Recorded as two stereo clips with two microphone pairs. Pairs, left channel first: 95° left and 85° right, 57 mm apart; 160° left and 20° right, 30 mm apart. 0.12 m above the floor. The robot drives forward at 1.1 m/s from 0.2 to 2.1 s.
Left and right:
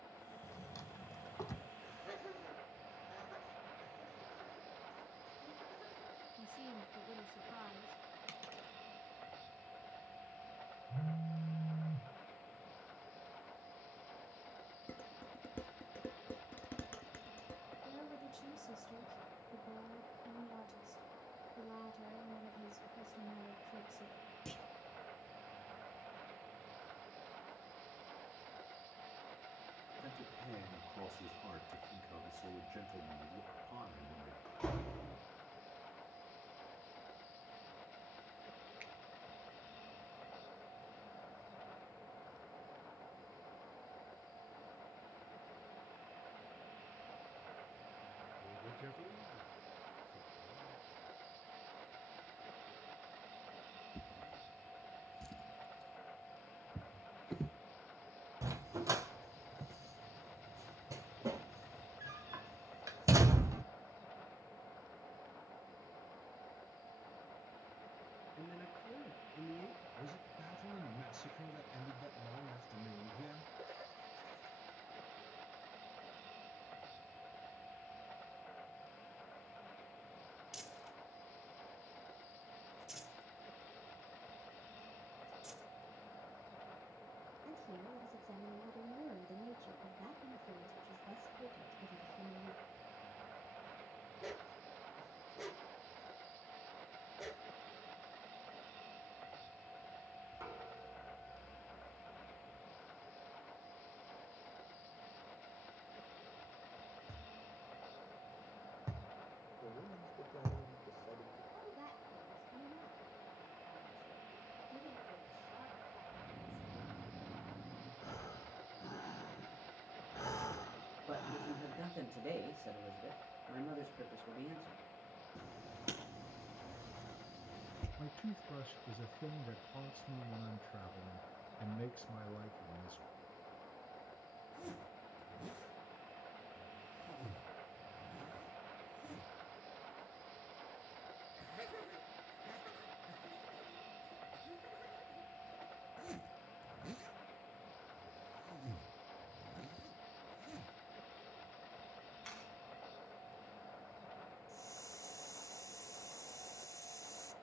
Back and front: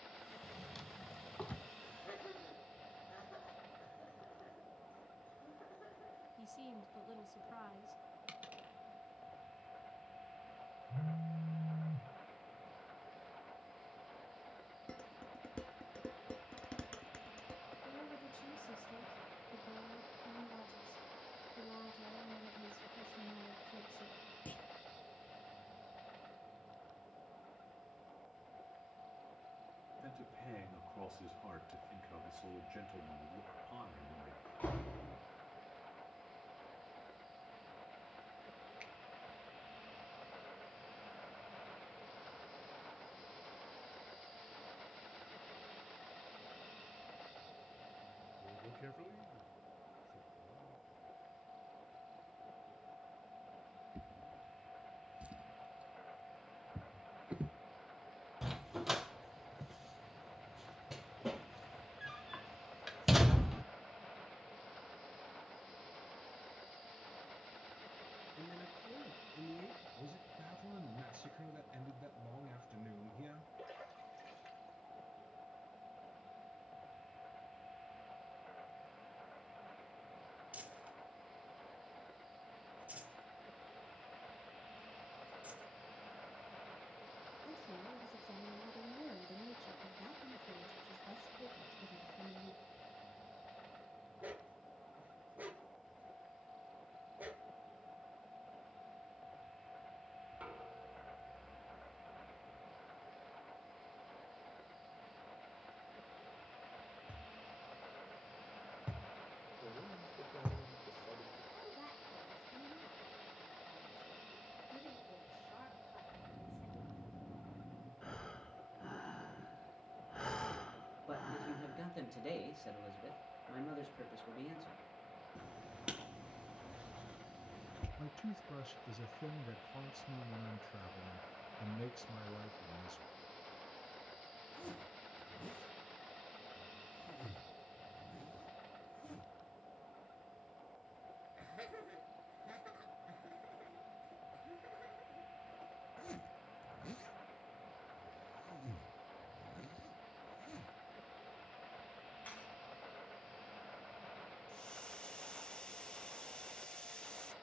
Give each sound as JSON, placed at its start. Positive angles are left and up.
{"t": 0.4, "sound": "a drawer", "azimuth_deg": 60, "distance_m": 1.4}
{"t": 1.8, "sound": "laughter", "azimuth_deg": -165, "distance_m": 7.5}
{"t": 6.4, "sound": "a woman speaking", "azimuth_deg": -100, "distance_m": 1.2}
{"t": 8.3, "sound": "a dropped coin", "azimuth_deg": -45, "distance_m": 1.4}
{"t": 10.9, "sound": "a phone buzzing", "azimuth_deg": 55, "distance_m": 2.5}
{"t": 14.9, "sound": "dishes clattering", "azimuth_deg": 125, "distance_m": 1.0}
{"t": 17.9, "sound": "a woman speaking", "azimuth_deg": -160, "distance_m": 3.0}
{"t": 24.4, "sound": "a clunk", "azimuth_deg": 175, "distance_m": 0.9}
{"t": 30.0, "sound": "a man speaking", "azimuth_deg": -85, "distance_m": 6.5}
{"t": 34.5, "sound": "a door slam", "azimuth_deg": 175, "distance_m": 8.0}
{"t": 38.8, "sound": "a finger snap", "azimuth_deg": -40, "distance_m": 2.0}
{"t": 48.4, "sound": "a man speaking", "azimuth_deg": -100, "distance_m": 1.7}
{"t": 54.0, "sound": "a drawer", "azimuth_deg": 10, "distance_m": 0.8}
{"t": 58.4, "sound": "a dog barking", "azimuth_deg": -100, "distance_m": 1.1}
{"t": 68.4, "sound": "a woman speaking", "azimuth_deg": 40, "distance_m": 1.9}
{"t": 70.0, "sound": "a man speaking", "azimuth_deg": -15, "distance_m": 2.5}
{"t": 73.6, "sound": "a splash", "azimuth_deg": -115, "distance_m": 8.5}
{"t": 80.5, "sound": "crumpling", "azimuth_deg": -5, "distance_m": 3.5}
{"t": 87.5, "sound": "a woman speaking", "azimuth_deg": -105, "distance_m": 5.0}
{"t": 94.2, "sound": "a dog barking", "azimuth_deg": 0, "distance_m": 2.5}
{"t": 100.3, "sound": "knocking", "azimuth_deg": -60, "distance_m": 2.5}
{"t": 107.1, "sound": "a thud", "azimuth_deg": -65, "distance_m": 5.0}
{"t": 109.6, "sound": "a man speaking", "azimuth_deg": 85, "distance_m": 4.5}
{"t": 111.5, "sound": "a woman speaking", "azimuth_deg": -115, "distance_m": 7.5}
{"t": 116.0, "sound": "snoring", "azimuth_deg": -175, "distance_m": 5.5}
{"t": 118.0, "sound": "breathing", "azimuth_deg": 95, "distance_m": 0.6}
{"t": 121.1, "sound": "a man speaking", "azimuth_deg": -125, "distance_m": 5.0}
{"t": 125.3, "sound": "writing", "azimuth_deg": -70, "distance_m": 4.0}
{"t": 128.0, "sound": "a man speaking", "azimuth_deg": 105, "distance_m": 1.1}
{"t": 134.5, "sound": "a zipper", "azimuth_deg": -155, "distance_m": 4.0}
{"t": 141.4, "sound": "laughter", "azimuth_deg": -45, "distance_m": 1.9}
{"t": 146.0, "sound": "a zipper", "azimuth_deg": -155, "distance_m": 1.0}
{"t": 152.2, "sound": "a camera shutter", "azimuth_deg": 175, "distance_m": 5.5}
{"t": 154.5, "sound": "a hiss", "azimuth_deg": 100, "distance_m": 0.6}